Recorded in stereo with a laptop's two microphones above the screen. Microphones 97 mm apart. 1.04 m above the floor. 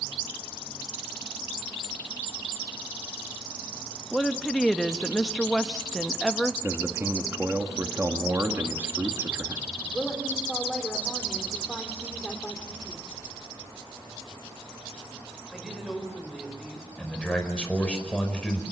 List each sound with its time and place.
4.1 s a woman speaking: 5° left (ahead or behind), 1.2 m
6.6 s a man speaking: 25° right (ahead or behind), 1.4 m
9.8 s a woman speaking: 5° left (ahead or behind), 3.5 m
15.5 s a woman speaking: 5° right (ahead or behind), 5 m
17.0 s a man speaking: 10° left (ahead or behind), 5 m